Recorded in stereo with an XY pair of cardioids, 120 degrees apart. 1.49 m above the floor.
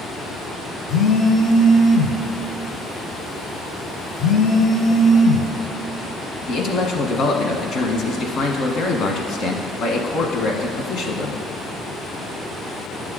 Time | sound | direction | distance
0.9 | a phone buzzing | 50° left | 0.8 m
6.5 | a man speaking | 60° left | 1.1 m